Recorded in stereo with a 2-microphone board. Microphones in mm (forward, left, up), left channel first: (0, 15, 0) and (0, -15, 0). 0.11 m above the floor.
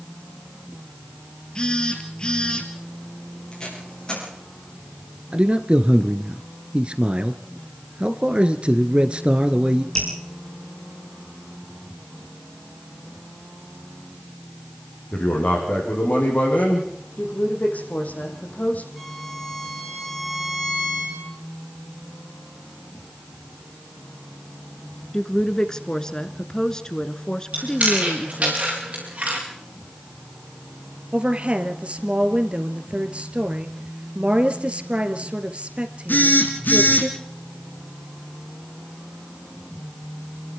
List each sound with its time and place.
1.6 s a phone buzzing: 30° left (ahead or behind), 3 m
3.5 s tape being pulled: 25° left (ahead or behind), 9.5 m
5.3 s a man speaking: 35° right (ahead or behind), 1.4 m
9.9 s dripping: 20° left (ahead or behind), 6.5 m
15.1 s a man speaking: 55° left (ahead or behind), 6.5 m
17.2 s a woman speaking: 55° left (ahead or behind), 5 m
19.0 s a violin: 5° left (ahead or behind), 6.5 m
25.1 s a woman speaking: 20° left (ahead or behind), 1.2 m
27.5 s chewing: 45° right (ahead or behind), 5.5 m
31.1 s a woman speaking: 40° right (ahead or behind), 1.9 m
36.1 s a phone buzzing: 75° left (ahead or behind), 3.5 m